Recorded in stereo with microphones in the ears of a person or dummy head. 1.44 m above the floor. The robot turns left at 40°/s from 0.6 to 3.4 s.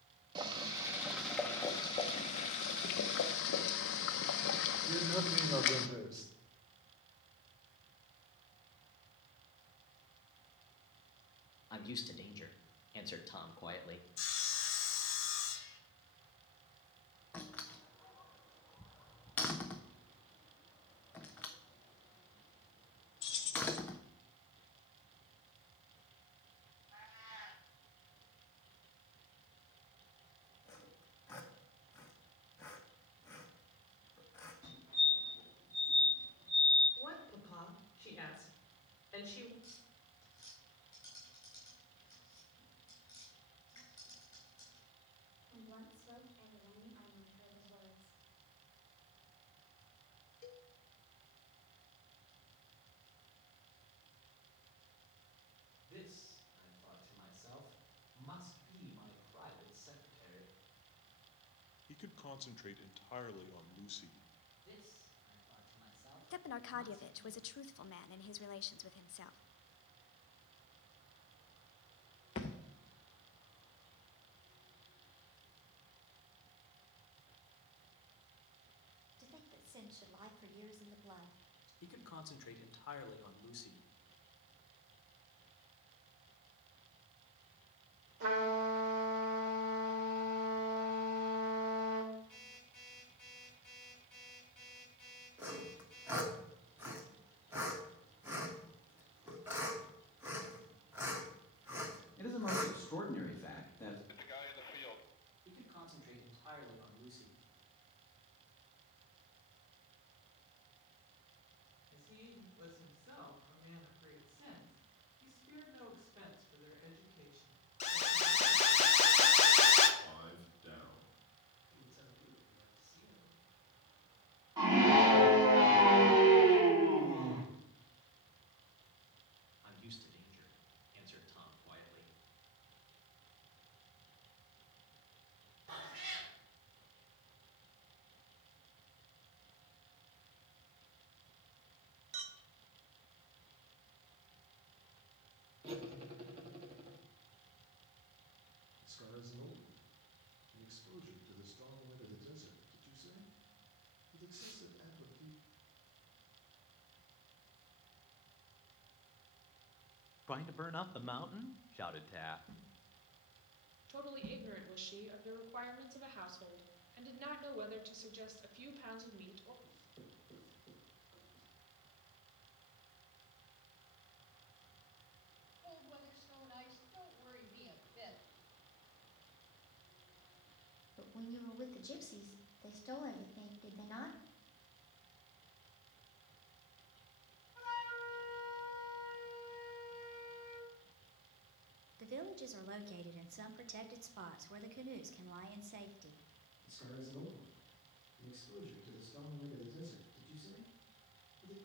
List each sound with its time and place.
0.3 s boiling: 150° right, 0.8 m; by 5.9 s 95° left, 0.8 m
4.9 s a man speaking: 20° right (ahead or behind), 2.5 m
11.7 s a man speaking: 20° left (ahead or behind), 1.1 m
14.2 s sawing: 60° left (ahead or behind), 1.1 m
17.3 s a door slam: 5° left (ahead or behind), 0.5 m
23.2 s keys jangling: 30° left (ahead or behind), 0.7 m
26.9 s a cat meowing: 15° right (ahead or behind), 6.5 m
30.6 s sawing: 10° left (ahead or behind), 1.2 m
34.6 s a fire alarm: 20° right (ahead or behind), 6 m
37.0 s a woman speaking: 10° left (ahead or behind), 3.5 m
39.6 s tapping: 20° left (ahead or behind), 4.5 m
45.5 s a woman speaking: 20° right (ahead or behind), 6.5 m
50.4 s a cowbell: 45° left (ahead or behind), 0.8 m
55.9 s a man speaking: 15° right (ahead or behind), 4 m
61.9 s a man speaking: 35° left (ahead or behind), 0.7 m
64.6 s a man speaking: 25° right (ahead or behind), 4.5 m
66.3 s a woman speaking: 70° left (ahead or behind), 0.6 m
72.3 s a thud: 20° left (ahead or behind), 0.7 m
79.2 s a woman speaking: 20° right (ahead or behind), 1.4 m
81.8 s a man speaking: 80° left, 1.0 m
88.2 s a trumpet: 50° right (ahead or behind), 3 m
92.3 s an alarm clock: 5° left (ahead or behind), 5.5 m
95.4 s sawing: 15° right (ahead or behind), 1.5 m
102.2 s a man speaking: 15° left (ahead or behind), 1.8 m
104.1 s a man speaking: 25° left (ahead or behind), 1.3 m
105.5 s a man speaking: 25° right (ahead or behind), 5 m
111.9 s a woman speaking: 20° right (ahead or behind), 4.5 m
117.8 s an alarm: 30° left (ahead or behind), 0.8 m
120.0 s a man speaking: 25° right (ahead or behind), 5 m
121.7 s a man speaking: 20° right (ahead or behind), 6.5 m
124.6 s a scream: 25° right (ahead or behind), 3.5 m
129.6 s a man speaking: 55° right (ahead or behind), 3 m
135.7 s a cat meowing: 50° right (ahead or behind), 3 m
142.1 s a clink: 40° right (ahead or behind), 0.6 m
145.6 s cutlery clinking: 30° right (ahead or behind), 1.4 m
148.8 s a man speaking: 75° right (ahead or behind), 1.6 m
154.3 s tape being pulled: 25° right (ahead or behind), 4 m
160.3 s a man speaking: 10° left (ahead or behind), 0.6 m
162.5 s a whoosh: 50° right (ahead or behind), 1.1 m
163.9 s a woman speaking: 45° right (ahead or behind), 1.6 m
169.6 s writing: 15° right (ahead or behind), 4.5 m
175.6 s a woman speaking: 15° right (ahead or behind), 3 m
181.0 s a woman speaking: 15° left (ahead or behind), 1.8 m
187.6 s a flute: 10° left (ahead or behind), 6 m
192.0 s a woman speaking: 55° right (ahead or behind), 1.0 m
196.6 s a man speaking: 10° left (ahead or behind), 3.5 m